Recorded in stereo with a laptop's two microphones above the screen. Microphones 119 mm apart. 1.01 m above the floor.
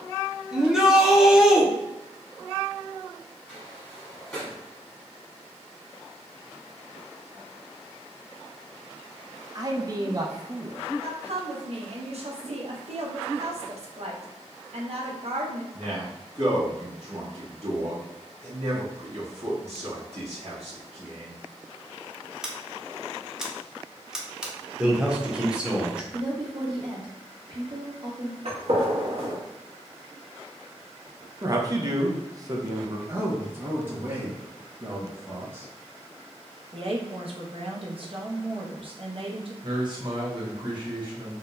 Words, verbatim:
No! I'm being a fool. Now come with me, and you shall see a field with houseless flight, and not a garden. Now go, you drunken dog, and never put your foot inside this house again. Build house to keep snoring. You know, before the end, people often... Perhaps you do, said the Emperor. Oh, throw it away, yelled the fox. The acorns were ground in stone mortars and made into... Mary smiled in appreciation of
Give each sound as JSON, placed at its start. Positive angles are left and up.
{"t": 0.5, "sound": "a shout", "side_deg": -5, "distance_m": 0.6}
{"t": 3.5, "sound": "a sliding door", "side_deg": 10, "distance_m": 1.3}
{"t": 9.6, "sound": "a man speaking", "side_deg": -30, "distance_m": 0.7}
{"t": 11.0, "sound": "a woman speaking", "side_deg": -60, "distance_m": 0.9}
{"t": 15.7, "sound": "a man speaking", "side_deg": -55, "distance_m": 1.9}
{"t": 22.4, "sound": "scissors", "side_deg": -5, "distance_m": 0.8}
{"t": 24.8, "sound": "a man speaking", "side_deg": -10, "distance_m": 0.7}
{"t": 26.1, "sound": "a woman speaking", "side_deg": -40, "distance_m": 1.3}
{"t": 28.4, "sound": "a gunshot", "side_deg": -55, "distance_m": 1.4}
{"t": 31.4, "sound": "a man speaking", "side_deg": -30, "distance_m": 0.6}
{"t": 33.1, "sound": "a man speaking", "side_deg": -20, "distance_m": 0.8}
{"t": 36.7, "sound": "a woman speaking", "side_deg": -50, "distance_m": 0.9}
{"t": 39.6, "sound": "a man speaking", "side_deg": -40, "distance_m": 0.9}